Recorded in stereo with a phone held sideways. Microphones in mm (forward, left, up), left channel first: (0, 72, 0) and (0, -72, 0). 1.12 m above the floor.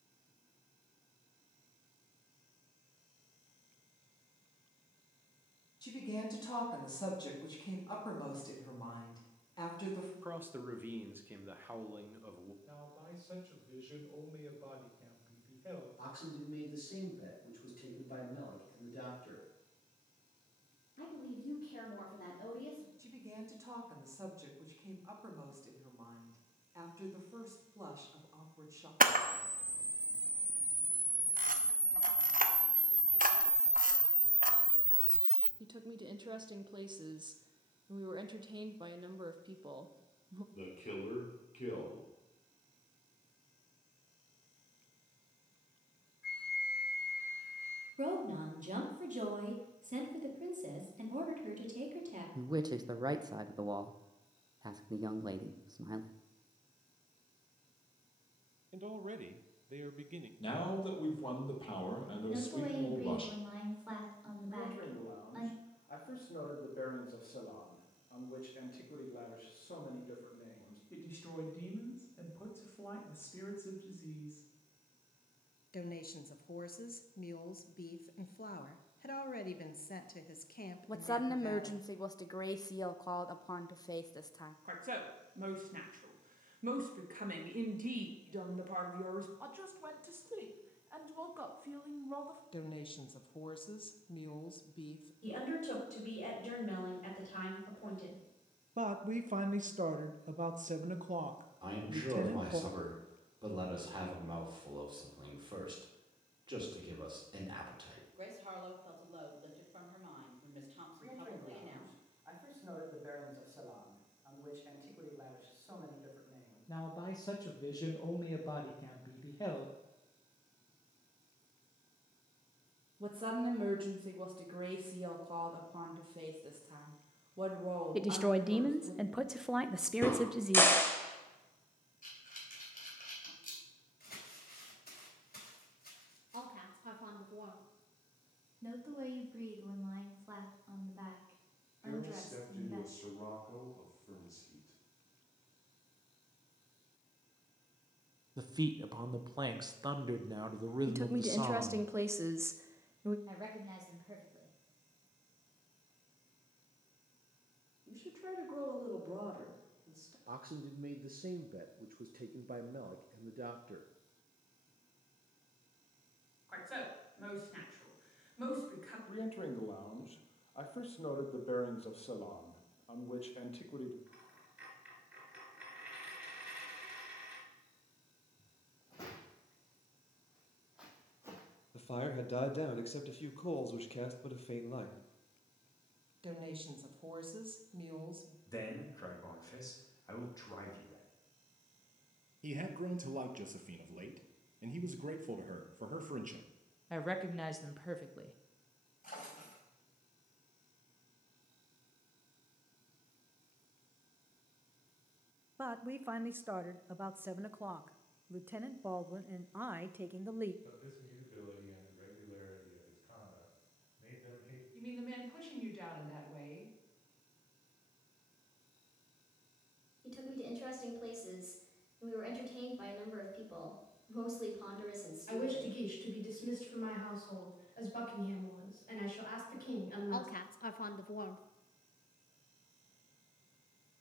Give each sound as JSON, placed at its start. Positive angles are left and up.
{"t": 5.8, "sound": "a woman speaking", "side_deg": 30, "distance_m": 2.5}
{"t": 10.2, "sound": "a man speaking", "side_deg": -10, "distance_m": 1.0}
{"t": 12.6, "sound": "a man speaking", "side_deg": -10, "distance_m": 3.5}
{"t": 16.0, "sound": "a man speaking", "side_deg": 65, "distance_m": 4.0}
{"t": 21.0, "sound": "a woman speaking", "side_deg": 85, "distance_m": 2.5}
{"t": 23.0, "sound": "a woman speaking", "side_deg": -20, "distance_m": 1.9}
{"t": 29.0, "sound": "a camera shutter", "side_deg": -65, "distance_m": 0.8}
{"t": 35.6, "sound": "a woman speaking", "side_deg": -30, "distance_m": 0.7}
{"t": 40.5, "sound": "a man speaking", "side_deg": 50, "distance_m": 3.5}
{"t": 46.2, "sound": "a flute", "side_deg": -5, "distance_m": 4.0}
{"t": 48.0, "sound": "a woman speaking", "side_deg": -55, "distance_m": 1.9}
{"t": 52.4, "sound": "a man speaking", "side_deg": -25, "distance_m": 0.6}
{"t": 58.7, "sound": "a man speaking", "side_deg": -50, "distance_m": 0.7}
{"t": 60.4, "sound": "a man speaking", "side_deg": 35, "distance_m": 1.8}
{"t": 62.3, "sound": "a woman speaking", "side_deg": -10, "distance_m": 3.0}
{"t": 64.5, "sound": "a man speaking", "side_deg": 75, "distance_m": 2.5}
{"t": 70.9, "sound": "a woman speaking", "side_deg": 15, "distance_m": 2.5}
{"t": 75.7, "sound": "a woman speaking", "side_deg": 75, "distance_m": 0.8}
{"t": 80.9, "sound": "a woman speaking", "side_deg": 25, "distance_m": 0.5}
{"t": 84.7, "sound": "a woman speaking", "side_deg": -65, "distance_m": 1.5}
{"t": 89.4, "sound": "a woman speaking", "side_deg": -15, "distance_m": 1.1}
{"t": 92.5, "sound": "a woman speaking", "side_deg": 35, "distance_m": 0.6}
{"t": 95.2, "sound": "a woman speaking", "side_deg": 55, "distance_m": 4.5}
{"t": 98.8, "sound": "a woman speaking", "side_deg": -55, "distance_m": 0.8}
{"t": 101.6, "sound": "a man speaking", "side_deg": -30, "distance_m": 2.5}
{"t": 108.2, "sound": "a woman speaking", "side_deg": -45, "distance_m": 2.0}
{"t": 111.0, "sound": "a man speaking", "side_deg": -15, "distance_m": 3.5}
{"t": 116.7, "sound": "a man speaking", "side_deg": 25, "distance_m": 0.9}
{"t": 123.0, "sound": "a woman speaking", "side_deg": -35, "distance_m": 1.3}
{"t": 127.9, "sound": "a woman speaking", "side_deg": -5, "distance_m": 0.7}
{"t": 130.0, "sound": "a crack", "side_deg": 15, "distance_m": 1.1}
{"t": 132.0, "sound": "breathing", "side_deg": 60, "distance_m": 2.5}
{"t": 134.0, "sound": "crumpling", "side_deg": 85, "distance_m": 3.0}
{"t": 136.3, "sound": "a woman speaking", "side_deg": -70, "distance_m": 1.6}
{"t": 138.6, "sound": "a woman speaking", "side_deg": -15, "distance_m": 1.6}
{"t": 141.8, "sound": "a man speaking", "side_deg": 20, "distance_m": 3.0}
{"t": 148.4, "sound": "a man speaking", "side_deg": -25, "distance_m": 0.7}
{"t": 150.9, "sound": "a woman speaking", "side_deg": -15, "distance_m": 0.7}
{"t": 153.3, "sound": "a woman speaking", "side_deg": -25, "distance_m": 1.4}
{"t": 157.9, "sound": "a woman speaking", "side_deg": -20, "distance_m": 2.5}
{"t": 160.3, "sound": "a man speaking", "side_deg": -70, "distance_m": 0.5}
{"t": 166.5, "sound": "a woman speaking", "side_deg": -5, "distance_m": 4.0}
{"t": 169.1, "sound": "a man speaking", "side_deg": 40, "distance_m": 1.2}
{"t": 174.1, "sound": "a dropped coin", "side_deg": -10, "distance_m": 4.0}
{"t": 178.4, "sound": "footsteps", "side_deg": 30, "distance_m": 4.5}
{"t": 181.7, "sound": "a man speaking", "side_deg": 45, "distance_m": 0.8}
{"t": 186.2, "sound": "a woman speaking", "side_deg": -35, "distance_m": 1.1}
{"t": 188.5, "sound": "a man speaking", "side_deg": 25, "distance_m": 2.0}
{"t": 192.4, "sound": "a man speaking", "side_deg": -60, "distance_m": 1.0}
{"t": 196.9, "sound": "a woman speaking", "side_deg": 0, "distance_m": 0.6}
{"t": 199.0, "sound": "a drawer", "side_deg": 65, "distance_m": 4.5}
{"t": 205.6, "sound": "a woman speaking", "side_deg": -15, "distance_m": 0.5}
{"t": 210.6, "sound": "a man speaking", "side_deg": 55, "distance_m": 5.0}
{"t": 214.7, "sound": "a woman speaking", "side_deg": 0, "distance_m": 3.5}
{"t": 220.0, "sound": "a woman speaking", "side_deg": -5, "distance_m": 4.0}
{"t": 225.3, "sound": "a woman speaking", "side_deg": 70, "distance_m": 4.0}
{"t": 230.1, "sound": "a woman speaking", "side_deg": 70, "distance_m": 0.7}